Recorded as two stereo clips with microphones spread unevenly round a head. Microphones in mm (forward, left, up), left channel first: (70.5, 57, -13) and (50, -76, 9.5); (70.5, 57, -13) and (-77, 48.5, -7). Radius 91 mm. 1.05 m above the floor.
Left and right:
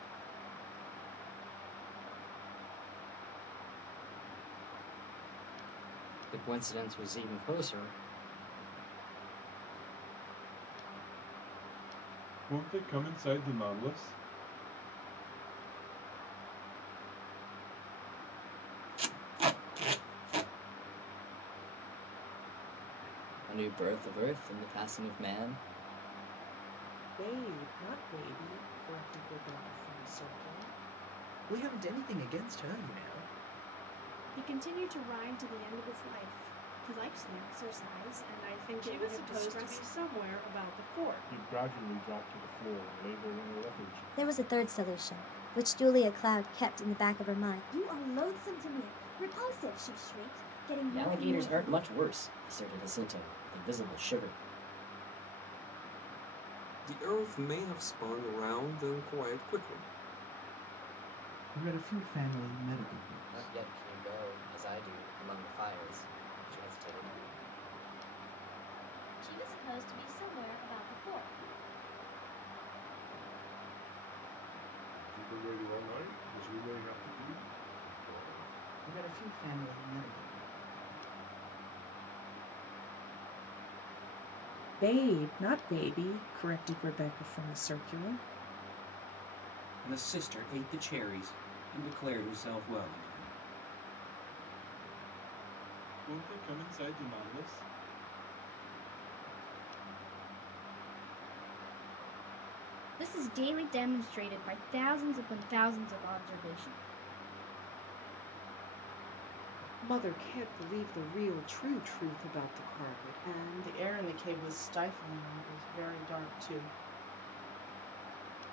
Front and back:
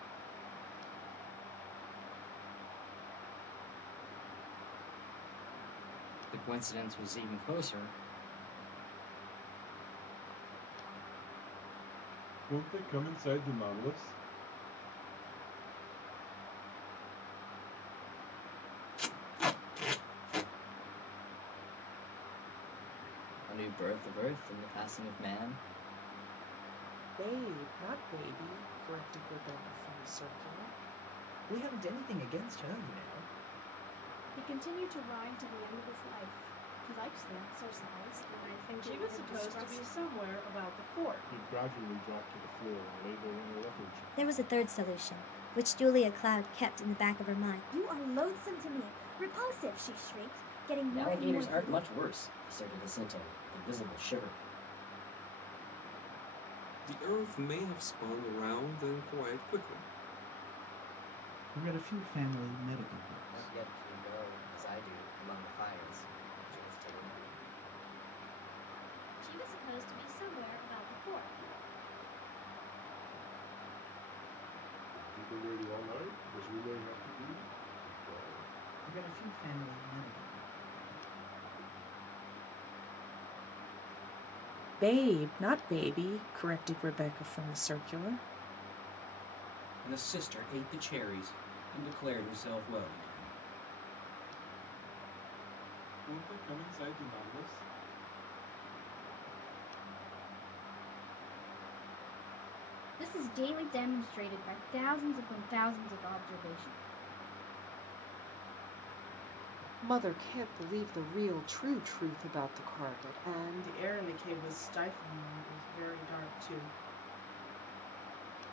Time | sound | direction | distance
6.3 | a man speaking | 20° left | 1.0 m
12.5 | a man speaking | 25° right | 0.9 m
19.0 | tape being pulled | 80° right | 0.7 m
23.5 | a man speaking | 55° right | 0.9 m
27.2 | a woman speaking | 125° left | 0.6 m
31.5 | a man speaking | 120° right | 0.5 m
34.4 | a woman speaking | 60° right | 1.4 m
38.8 | a woman speaking | 80° right | 1.2 m
41.3 | a man speaking | 5° left | 1.1 m
44.2 | a woman speaking | 35° left | 0.5 m
47.7 | a woman speaking | 110° left | 0.7 m
50.9 | a man speaking | 60° right | 1.3 m
56.9 | a man speaking | 25° left | 1.1 m
61.5 | a man speaking | 170° right | 0.8 m
63.3 | a man speaking | 45° right | 1.4 m
69.2 | a woman speaking | 35° left | 1.4 m
74.9 | a man speaking | 110° right | 1.1 m
78.9 | a man speaking | 40° right | 1.3 m
84.8 | a woman speaking | 95° left | 0.6 m
89.8 | a man speaking | 25° left | 1.4 m
96.1 | a man speaking | 60° right | 1.5 m
103.0 | a woman speaking | 60° right | 0.9 m
109.8 | a woman speaking | 120° left | 0.6 m
113.7 | a woman speaking | 35° right | 1.5 m